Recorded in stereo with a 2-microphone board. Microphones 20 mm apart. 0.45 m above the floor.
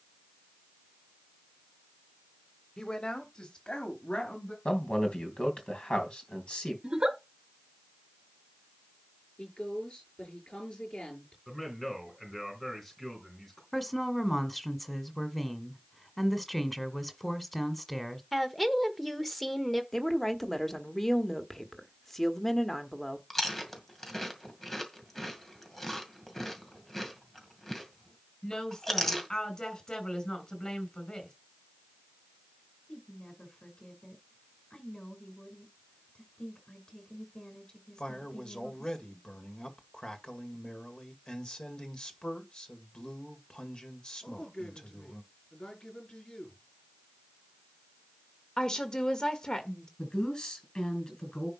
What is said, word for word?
He went out to scout round the... Some one of you go to the house and see. He goes, but he comes again. The men know, and they are very skilled in these... Personal remonstrances were vain, and the stranger was forced downstairs. Have any of you seen Nip? They were to write the letters on real notepaper, seal them in an envelope. No, sir, our deaf devil is not to blame for this. He'd never forgive it. I know he wouldn't. To think I'd taken advantage of his... Fire was already burning up, crackling merrily, and sending spurts of blue, pungent smoke into the room. And I give him to you. I shall do as I threatened. The goose and the goat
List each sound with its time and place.
2.8 s a woman speaking: 35° left (ahead or behind), 1.8 m; by 4.5 s 65° left (ahead or behind), 3.5 m
4.7 s a man speaking: 70° left (ahead or behind), 3 m
6.8 s a giggle: 45° right (ahead or behind), 1.4 m
9.4 s a woman speaking: 70° left (ahead or behind), 6.5 m
11.5 s a man speaking: 15° left (ahead or behind), 3.5 m
13.7 s a woman speaking: 10° left (ahead or behind), 1.5 m
18.3 s a woman speaking: 10° left (ahead or behind), 1.3 m
19.9 s a woman speaking: 15° left (ahead or behind), 1.2 m
23.3 s chewing: 20° left (ahead or behind), 2 m
28.4 s a woman speaking: 50° left (ahead or behind), 4.5 m
32.9 s a woman speaking: 55° left (ahead or behind), 5 m
38.0 s a man speaking: 55° left (ahead or behind), 2 m
44.2 s a man speaking: 65° left (ahead or behind), 5 m
48.6 s a woman speaking: 40° left (ahead or behind), 1.6 m
50.0 s a woman speaking: 45° left (ahead or behind), 5.5 m